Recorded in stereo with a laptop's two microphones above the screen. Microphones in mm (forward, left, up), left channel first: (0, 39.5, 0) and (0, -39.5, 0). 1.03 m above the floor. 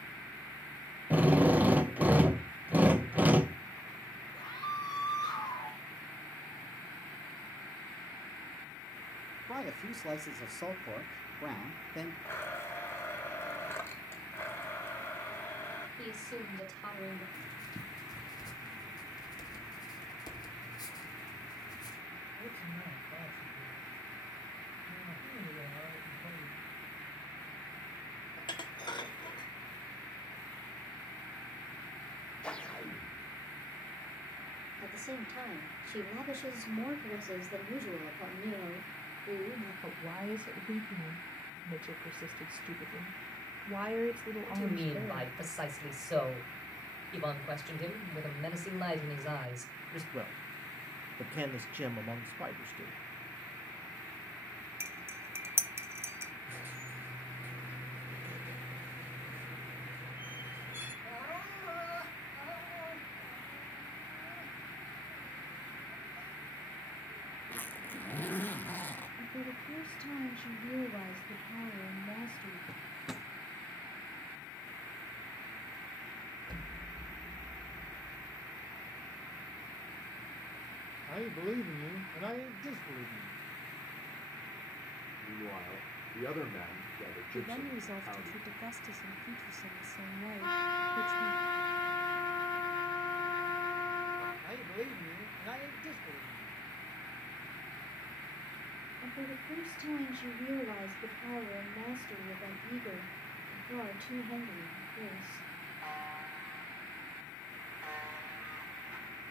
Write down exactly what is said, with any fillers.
Fry a few slices of salt pork brown, then he assumed a tottering At the same time, she lavishes more caresses than usual upon Nero, who... But why is it weeping? Mitchell persisted stupidly. Why are its little arms What do you mean by precisely so? Yvonne questioned him, with a menacing light in his eyes. Well, what can this gem among spiders do? For the first time, she realized the power and mastery. I believe in you, and I disbelieve in you. Meanwhile, the other men gathered gypsum. The men resolved to treat Augustus and Petrus in the same way, which we... I believe in you, and I disbelieve in you. And for the first time she realized the power and mastery of that eager, far too hungry face.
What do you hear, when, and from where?
1.1 s a drill: 20° right (ahead or behind), 0.7 m
4.3 s a scream: 65° left (ahead or behind), 1.9 m
9.5 s a man speaking: centre (ahead or behind), 0.6 m
12.2 s a blender: 30° left (ahead or behind), 1.0 m
16.0 s a woman speaking: 10° left (ahead or behind), 4 m
17.3 s writing: 60° left (ahead or behind), 1.8 m
22.4 s a man speaking: 30° right (ahead or behind), 4.5 m
28.4 s dishes clattering: 75° left (ahead or behind), 1.3 m
32.4 s a whoosh: 15° left (ahead or behind), 0.6 m
34.8 s a woman speaking: 25° right (ahead or behind), 3 m
39.8 s a woman speaking: 15° right (ahead or behind), 1.4 m
44.5 s a man speaking: 5° right (ahead or behind), 4 m
50.1 s a man speaking: 25° right (ahead or behind), 0.6 m
54.8 s cutlery clinking: 30° right (ahead or behind), 0.8 m
56.5 s a squeak: 25° right (ahead or behind), 1.1 m
61.0 s crying: 20° left (ahead or behind), 4.5 m
67.5 s a zipper: 25° left (ahead or behind), 0.5 m
69.2 s a woman speaking: 15° left (ahead or behind), 2 m
72.7 s a drawer: 5° right (ahead or behind), 0.6 m
76.5 s an explosion: 70° right (ahead or behind), 1.7 m
81.1 s a man speaking: centre (ahead or behind), 1.1 m
85.2 s a man speaking: 15° left (ahead or behind), 1.0 m
87.3 s a woman speaking: 40° right (ahead or behind), 0.7 m
90.4 s a trumpet: 85° left, 2.5 m
94.4 s a man speaking: 15° right (ahead or behind), 1.5 m
99.0 s a woman speaking: 20° right (ahead or behind), 3.5 m
105.8 s a buzzer: 20° right (ahead or behind), 3.5 m